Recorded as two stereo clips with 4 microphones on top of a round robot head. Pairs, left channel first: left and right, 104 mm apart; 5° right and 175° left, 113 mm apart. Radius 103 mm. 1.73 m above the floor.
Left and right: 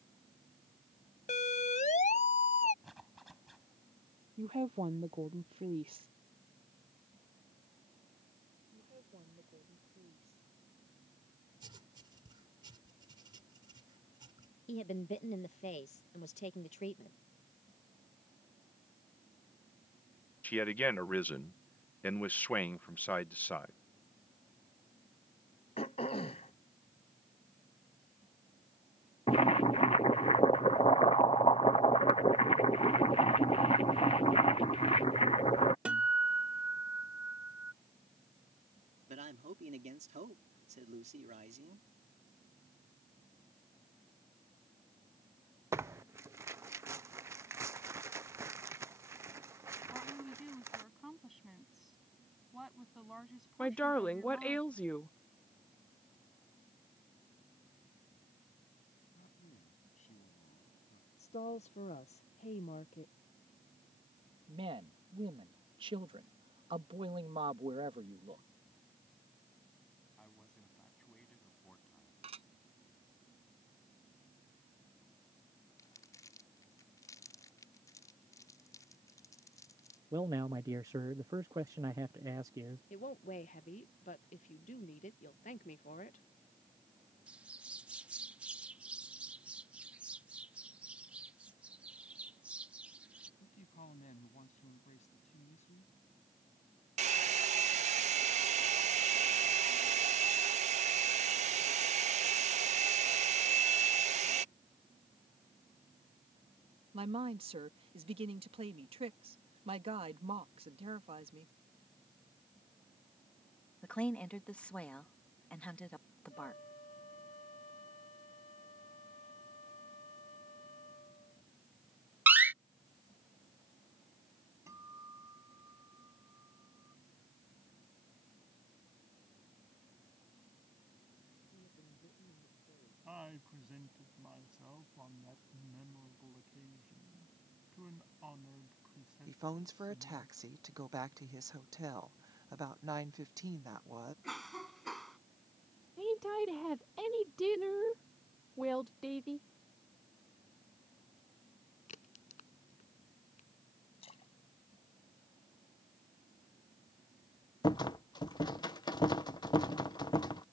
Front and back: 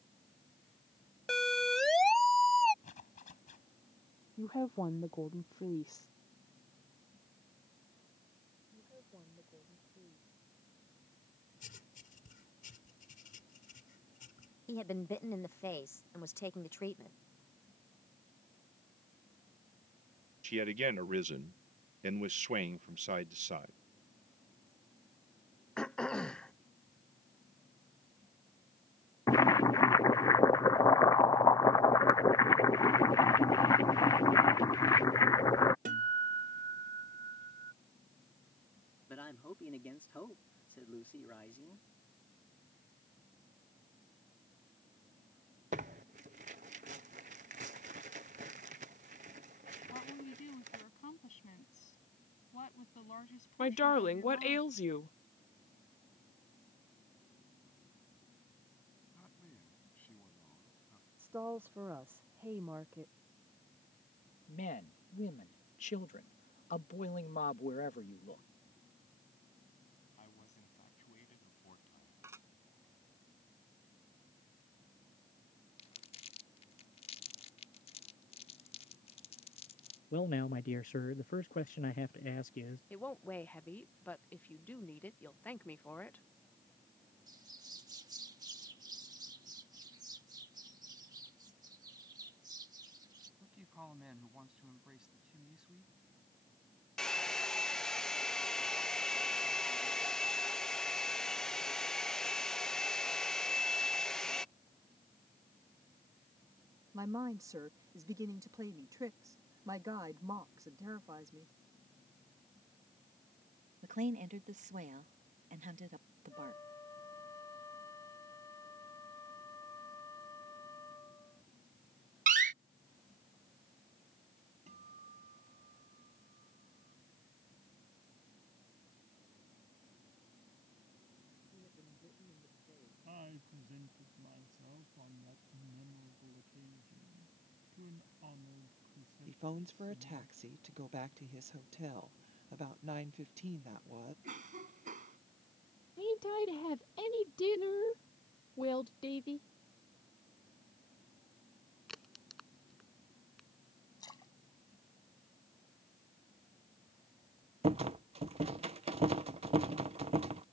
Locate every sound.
1.3 s a siren: 80° left
2.8 s a zipper: straight ahead
4.4 s a woman speaking: 65° right
8.7 s a woman speaking: 105° right
11.6 s writing: 30° right
14.7 s a woman speaking: 60° left
20.4 s a man speaking: 165° left
25.8 s throat clearing: 70° left
29.3 s boiling: 40° left
35.9 s a guitar: 170° right
39.1 s a man speaking: 85° right
45.7 s tearing paper: 155° right
49.9 s a woman speaking: straight ahead
53.6 s a woman speaking: 10° left
59.1 s a man speaking: 70° left
61.2 s a woman speaking: 100° left
64.5 s a man speaking: 35° right
70.2 s a man speaking: 5° left
72.2 s dishes clattering: 115° right
75.8 s crumpling: 20° left
80.1 s a man speaking: 20° right
82.9 s a woman speaking: 65° left
87.3 s a bird: 155° right
93.4 s a man speaking: 90° left
97.0 s a hair dryer: 95° right
106.9 s a woman speaking: 120° right
113.8 s a woman speaking: 170° left
116.3 s a flute: 55° left
122.3 s a door slam: 160° right
124.7 s a guitar: 150° right
131.5 s a woman speaking: 65° left
133.1 s a woman speaking: 170° right
139.3 s a woman speaking: 145° right
144.2 s a cough: straight behind
146.0 s a woman speaking: straight ahead
151.9 s a crack: 80° left
154.0 s a splash: 45° left
157.6 s a rattle: 140° left